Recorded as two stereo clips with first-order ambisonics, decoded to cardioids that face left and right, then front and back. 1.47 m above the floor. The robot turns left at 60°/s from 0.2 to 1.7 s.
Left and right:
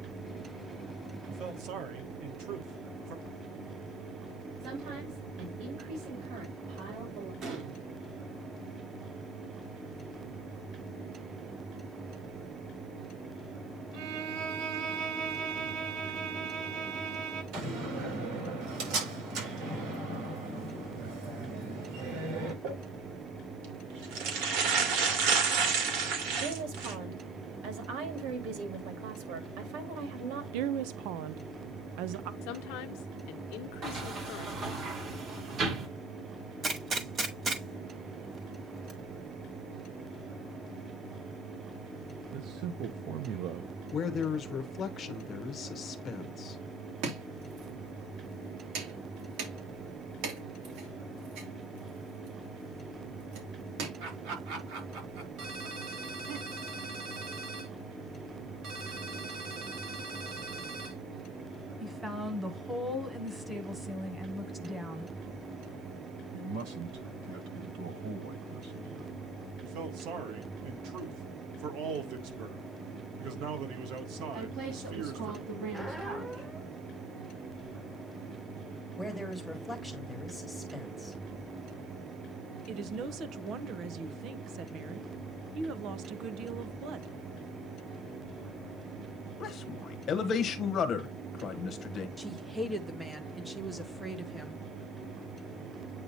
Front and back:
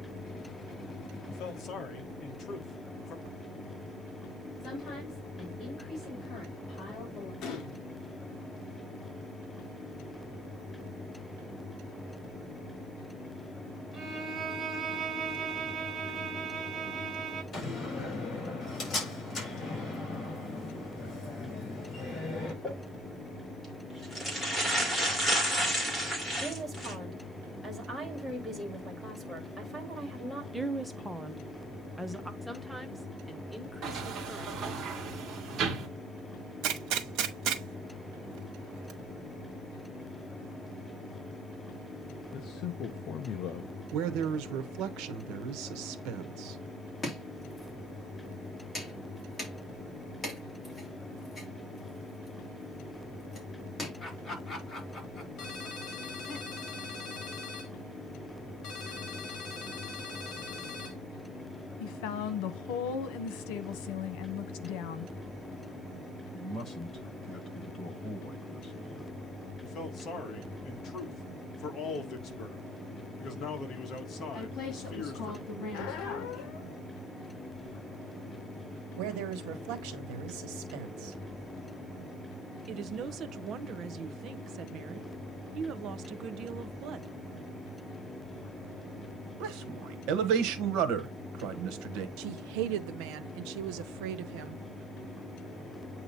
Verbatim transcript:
felt sorry, in truth, for her. Sometimes an increasing current piled the land. With my classwork, I find that I have not. Dear Miss Pond, as I sometimes an increase in this simple formula. Where there is reflection, there is suspense. Found the hole in the stable ceiling and looked down. You mustn't get into a hole like this. He felt sorry, in truth, for all Vicksburg, because now that he was outside, a place that was called the Rams Couch. Where there is reflection, there is suspense. It is no such wonder as you think, said Mary. You have lost a good deal of blood. Bless my elevation rudder, cried Mister Dick. She hated the man, and she was afraid of him.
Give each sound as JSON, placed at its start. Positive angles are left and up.
{"t": 1.3, "sound": "a man speaking", "azimuth_deg": -30, "distance_m": 1.5}
{"t": 3.2, "sound": "writing", "azimuth_deg": -170, "distance_m": 1.4}
{"t": 4.6, "sound": "a woman speaking", "azimuth_deg": -60, "distance_m": 3.0}
{"t": 7.4, "sound": "a gunshot", "azimuth_deg": -35, "distance_m": 2.5}
{"t": 13.9, "sound": "a violin", "azimuth_deg": -105, "distance_m": 1.8}
{"t": 17.5, "sound": "a door slam", "azimuth_deg": -60, "distance_m": 4.0}
{"t": 22.6, "sound": "crumpling", "azimuth_deg": -85, "distance_m": 2.5}
{"t": 26.4, "sound": "a woman speaking", "azimuth_deg": -100, "distance_m": 2.0}
{"t": 30.5, "sound": "a woman speaking", "azimuth_deg": -95, "distance_m": 0.6}
{"t": 32.4, "sound": "a woman speaking", "azimuth_deg": 90, "distance_m": 1.0}
{"t": 33.8, "sound": "a sliding door", "azimuth_deg": -140, "distance_m": 1.5}
{"t": 36.6, "sound": "a gunshot", "azimuth_deg": -150, "distance_m": 1.7}
{"t": 42.3, "sound": "a man speaking", "azimuth_deg": -50, "distance_m": 0.7}
{"t": 43.9, "sound": "a man speaking", "azimuth_deg": 155, "distance_m": 1.1}
{"t": 47.0, "sound": "chopping", "azimuth_deg": -75, "distance_m": 3.0}
{"t": 54.0, "sound": "laughter", "azimuth_deg": -80, "distance_m": 4.5}
{"t": 55.4, "sound": "a ringtone", "azimuth_deg": -45, "distance_m": 2.0}
{"t": 61.8, "sound": "a woman speaking", "azimuth_deg": -5, "distance_m": 1.1}
{"t": 66.3, "sound": "a man speaking", "azimuth_deg": -65, "distance_m": 6.0}
{"t": 69.6, "sound": "a man speaking", "azimuth_deg": -55, "distance_m": 1.5}
{"t": 74.3, "sound": "a woman speaking", "azimuth_deg": -45, "distance_m": 2.5}
{"t": 75.7, "sound": "a squeak", "azimuth_deg": -10, "distance_m": 1.0}
{"t": 79.0, "sound": "a man speaking", "azimuth_deg": 180, "distance_m": 1.8}
{"t": 82.7, "sound": "a woman speaking", "azimuth_deg": -135, "distance_m": 0.7}
{"t": 89.4, "sound": "a man speaking", "azimuth_deg": 150, "distance_m": 1.2}
{"t": 92.2, "sound": "a woman speaking", "azimuth_deg": -175, "distance_m": 0.9}